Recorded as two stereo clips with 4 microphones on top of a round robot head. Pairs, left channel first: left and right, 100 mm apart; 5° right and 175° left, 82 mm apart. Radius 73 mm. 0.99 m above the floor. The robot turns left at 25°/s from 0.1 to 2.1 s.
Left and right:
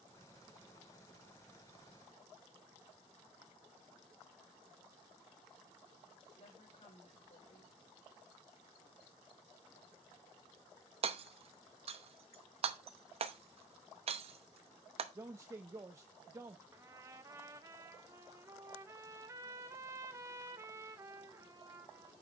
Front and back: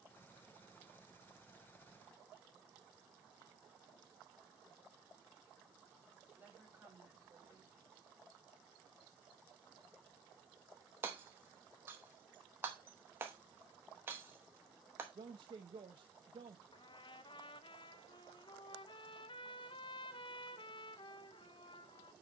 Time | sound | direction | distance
6.4 | a woman speaking | 110° left | 4.5 m
11.0 | hammering | 115° right | 0.9 m
15.2 | a man speaking | 150° right | 0.7 m
16.7 | a trumpet | 25° right | 0.6 m